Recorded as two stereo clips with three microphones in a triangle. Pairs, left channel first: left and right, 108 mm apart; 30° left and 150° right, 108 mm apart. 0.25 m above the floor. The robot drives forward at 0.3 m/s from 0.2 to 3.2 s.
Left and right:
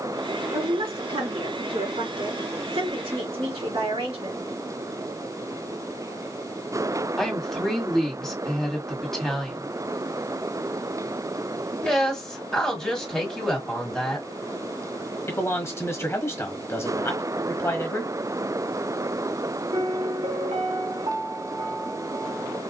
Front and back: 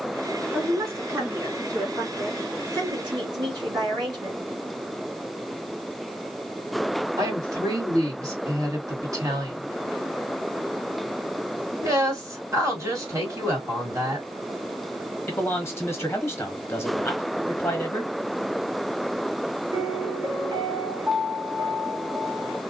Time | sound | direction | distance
0.5 | a woman speaking | 85° right | 2.5 m
7.2 | a woman speaking | 175° left | 1.7 m
11.8 | a woman speaking | 170° left | 1.9 m
15.3 | a man speaking | 60° left | 1.2 m
19.7 | a piano | 100° right | 1.1 m